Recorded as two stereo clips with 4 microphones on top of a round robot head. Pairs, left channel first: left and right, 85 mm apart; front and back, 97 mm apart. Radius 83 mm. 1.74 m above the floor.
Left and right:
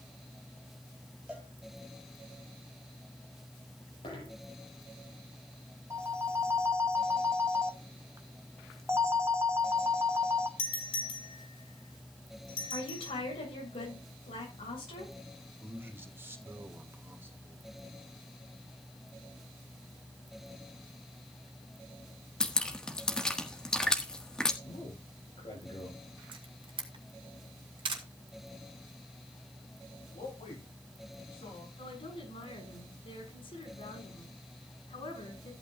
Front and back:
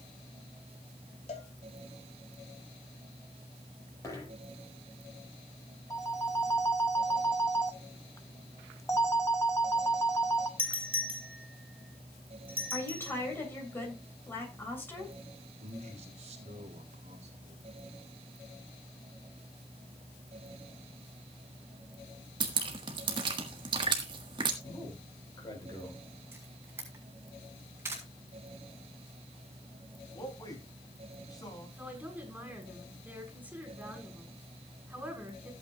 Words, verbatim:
Are you tired of your good black oyster? Illusions of snow are possible. Ooh, cried the girl. What we saw. Though I don't admire them, they are considered valuable. However, if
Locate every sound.
1.3 s a cowbell: 10° right, 2.5 m
4.0 s a dropped coin: 55° left, 9 m
5.9 s a phone ringing: 45° right, 0.8 m
10.6 s a doorbell: 105° left, 5.5 m
12.7 s a woman speaking: 65° left, 7.5 m
15.6 s a man speaking: 155° right, 2.5 m
22.4 s dripping: 170° left, 1.4 m
24.6 s a man speaking: 50° left, 7.5 m
26.3 s a camera shutter: 110° right, 1.9 m
30.1 s a man speaking: 50° left, 4.5 m
31.8 s a woman speaking: 105° left, 6 m